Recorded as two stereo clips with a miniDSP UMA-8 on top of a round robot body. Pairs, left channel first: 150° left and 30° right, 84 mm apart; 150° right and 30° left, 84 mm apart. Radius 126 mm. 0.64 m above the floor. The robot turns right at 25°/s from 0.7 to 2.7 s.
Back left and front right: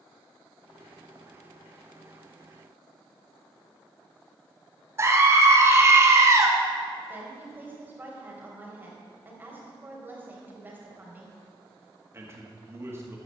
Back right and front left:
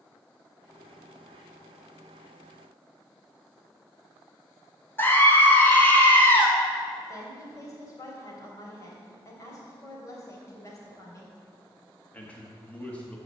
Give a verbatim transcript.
Then he placed his right hand on my head and asked for a blessing to rest upon me.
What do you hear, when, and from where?
5.0 s a scream: 85° right, 2.5 m
7.1 s a woman speaking: 100° right, 3.5 m
12.1 s a man speaking: 80° right, 1.7 m